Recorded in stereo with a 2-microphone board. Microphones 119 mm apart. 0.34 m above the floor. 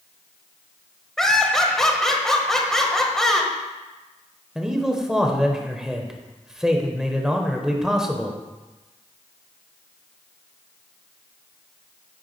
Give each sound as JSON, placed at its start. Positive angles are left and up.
{"t": 1.2, "sound": "laughter", "side_deg": 5, "distance_m": 1.4}
{"t": 4.5, "sound": "a man speaking", "side_deg": -5, "distance_m": 1.1}